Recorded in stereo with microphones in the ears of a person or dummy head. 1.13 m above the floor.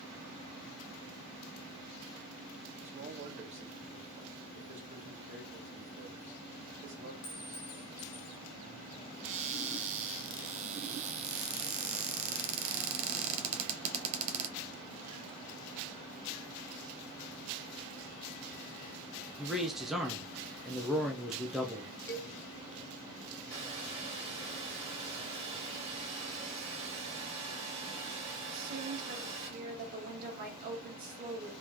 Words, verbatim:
Small wonders if this person is grateful to you. Just look. He raised his arm, and the roaring was redoubled. Soon he felt fear that the window might open slowly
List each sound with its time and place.
2.8 s a man speaking: 40° right (ahead or behind), 1.0 m
7.2 s a clink: 45° left (ahead or behind), 1.9 m
9.2 s a cupboard door: 40° right (ahead or behind), 0.7 m
19.4 s a man speaking: centre (ahead or behind), 0.5 m
22.1 s a cowbell: 20° left (ahead or behind), 1.2 m
23.5 s a hair dryer: 40° right (ahead or behind), 1.6 m
28.5 s a woman speaking: 50° right (ahead or behind), 1.9 m